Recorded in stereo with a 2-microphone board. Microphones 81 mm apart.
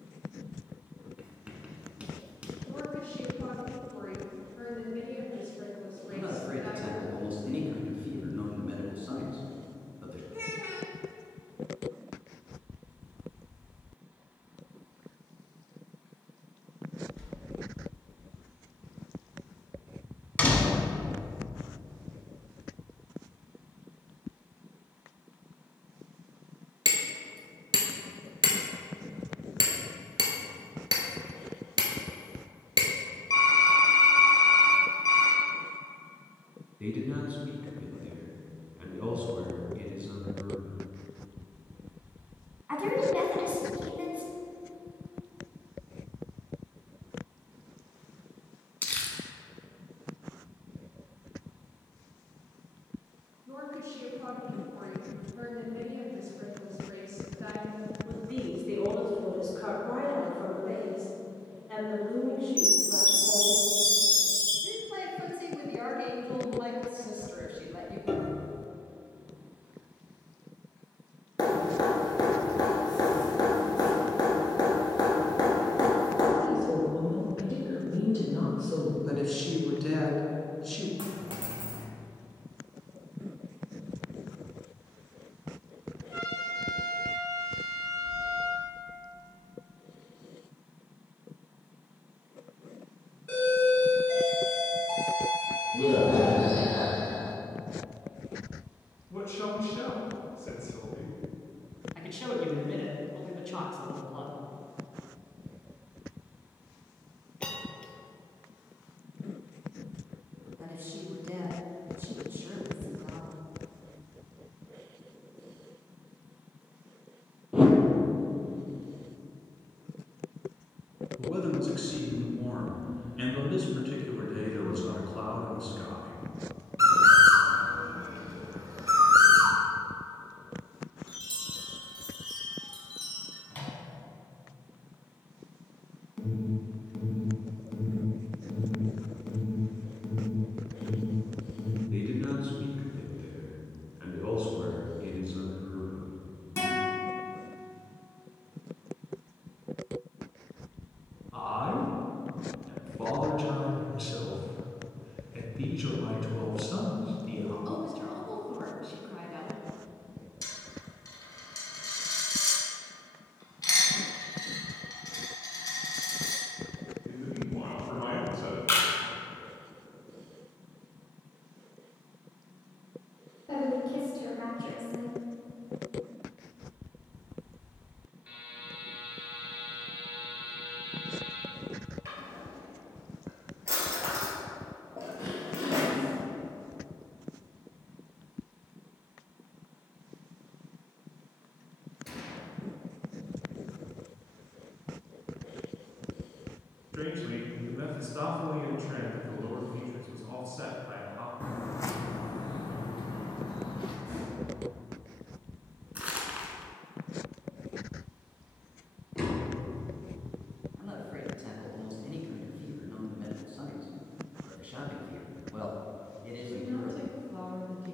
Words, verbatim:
I'm not afraid to tackle almost any kind of fever known to medical science, but there's... They did not speak of it there, and elsewhere it is unheard. Are there any Methodist statements? Nor could she accompany for you, learn that many of this reckless race died. With these, the oldest one is cut right out from the base, and the blooming shoots left whole. You'd play footsie with the Archangel Michael's sister if she let you go. Please, old woman, I didn't mean to knock so. But if she were dead, she... What shall we show? Said Sylvie. I can show it you in a minute, only the chalk's a little blood. But if she were dead, she would surely see God. The weather was exceedingly warm, and on this particular day there was not a cloud in the sky. They did not speak of it there, and elsewhere it is unheard of. I am Father Time himself, and these are my twelve sons, the elder. Oh, Mister Oglethorpe, she cried out. In the meanwhile, for my own son. Beverly kissed her rapturously. Strangely, the Mephistophelian trend of the lower features was offset by a hop. I'm not afraid to tackle almost any kind of fever known to medical science, but the shopping fever, well, it is.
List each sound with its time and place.
1.2 s writing: 15° right (ahead or behind), 0.8 m
2.7 s a woman speaking: 20° left (ahead or behind), 2.0 m
6.1 s a man speaking: 20° right (ahead or behind), 1.3 m
10.3 s a child speaking: 30° right (ahead or behind), 0.8 m
17.2 s a whoosh: 10° left (ahead or behind), 1.4 m
20.4 s a door slam: 20° left (ahead or behind), 0.9 m
26.9 s hammering: 65° right (ahead or behind), 0.8 m
33.3 s typing on a keyboard: 50° left (ahead or behind), 0.8 m
36.8 s a man speaking: 20° right (ahead or behind), 1.1 m
42.7 s a woman speaking: 20° right (ahead or behind), 1.0 m
48.8 s crumpling: 25° left (ahead or behind), 0.8 m
53.5 s a woman speaking: 40° right (ahead or behind), 1.6 m
58.0 s a woman speaking: 10° left (ahead or behind), 1.3 m
62.6 s a chime: 70° right (ahead or behind), 1.9 m
64.6 s a woman speaking: 20° right (ahead or behind), 1.0 m
68.1 s a piano: centre (ahead or behind), 0.7 m
71.4 s dripping: 60° left (ahead or behind), 1.4 m
76.4 s a woman speaking: 25° left (ahead or behind), 1.5 m
79.0 s a woman speaking: 5° left (ahead or behind), 1.5 m
81.0 s a dropped coin: 80° right, 0.8 m
86.1 s a trumpet: 40° right (ahead or behind), 1.6 m
88.0 s a whoosh: 25° right (ahead or behind), 1.6 m
93.3 s a doorbell: 25° left (ahead or behind), 1.7 m
99.1 s a man speaking: 30° left (ahead or behind), 1.6 m
102.0 s a man speaking: 5° left (ahead or behind), 1.2 m
107.4 s a bell: 15° left (ahead or behind), 0.6 m
110.6 s a woman speaking: 30° right (ahead or behind), 1.1 m
117.5 s a whoosh: 10° right (ahead or behind), 0.9 m
121.2 s a man speaking: 5° left (ahead or behind), 1.4 m
126.8 s a bird: 45° right (ahead or behind), 0.7 m
131.1 s a chime: 65° right (ahead or behind), 1.3 m
133.5 s a microwave: 20° left (ahead or behind), 1.0 m
136.2 s an alarm: 5° left (ahead or behind), 0.7 m
141.9 s a man speaking: 15° right (ahead or behind), 1.5 m
146.6 s a guitar: 35° left (ahead or behind), 1.5 m
151.3 s a man speaking: centre (ahead or behind), 1.6 m
157.7 s a woman speaking: centre (ahead or behind), 1.5 m
160.4 s a dropped coin: 45° left (ahead or behind), 1.7 m
167.1 s a man speaking: 50° left (ahead or behind), 1.8 m
168.7 s a camera shutter: 35° left (ahead or behind), 1.0 m
173.5 s a woman speaking: 60° left (ahead or behind), 2 m
178.3 s a buzzer: 15° right (ahead or behind), 1.6 m
182.1 s a drawer: 35° right (ahead or behind), 1.8 m
185.2 s throat clearing: 35° left (ahead or behind), 1.9 m
192.1 s a gunshot: 5° left (ahead or behind), 1.1 m
196.9 s a man speaking: 35° right (ahead or behind), 1.4 m
201.4 s footsteps: 20° left (ahead or behind), 0.6 m; by 203.9 s 85° left, 1.4 m
204.1 s knocking: 30° left (ahead or behind), 1.8 m
205.9 s crumpling: 20° right (ahead or behind), 0.8 m
209.2 s a door slam: 5° left (ahead or behind), 1.7 m
210.8 s a man speaking: 15° right (ahead or behind), 1.0 m
216.4 s a woman speaking: 25° right (ahead or behind), 1.7 m